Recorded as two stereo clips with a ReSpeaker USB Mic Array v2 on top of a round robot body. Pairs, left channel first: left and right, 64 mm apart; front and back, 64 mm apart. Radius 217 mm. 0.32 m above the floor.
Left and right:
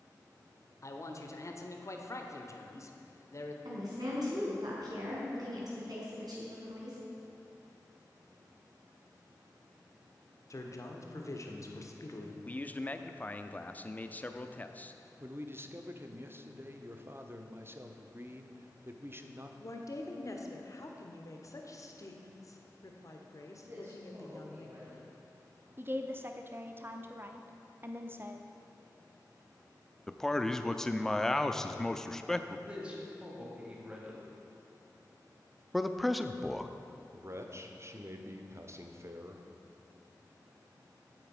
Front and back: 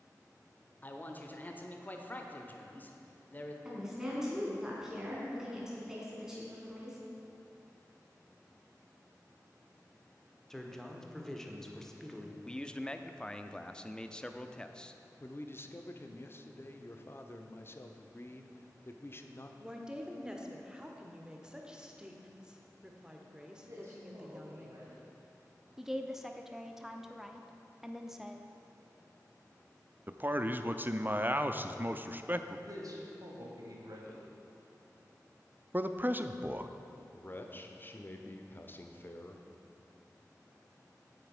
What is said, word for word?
I want you to answer me quite frankly, Jones. There is... And Miss Mann too, thought Pierre, looking into the face of the chief of police. Sir John's provisions were speedily... We used a magnifying glass and made several tests. When we discovered him yesterday, your father and myself agreed that we should not... Why, David Nestor, how can you make such statements? Replied Grace, looking at the young man. He gave the secretary time to write, and then said, The parties, what's in my house is most respectable. For the present book, wretch, she may be passing fair.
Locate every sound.
0.8 s a man speaking: 60° left, 1.5 m
3.6 s a woman speaking: 100° right, 4.5 m
10.5 s a man speaking: 80° left, 1.9 m
12.4 s a man speaking: 60° left, 1.0 m
15.2 s a man speaking: 45° right, 1.2 m
19.6 s a woman speaking: 105° left, 1.9 m
23.7 s a man speaking: 140° right, 2.5 m
25.8 s a woman speaking: 100° right, 1.1 m
30.1 s a man speaking: 165° left, 0.9 m
32.7 s a man speaking: 160° right, 3 m
35.7 s a man speaking: straight behind, 0.9 m
37.1 s a man speaking: 50° right, 1.4 m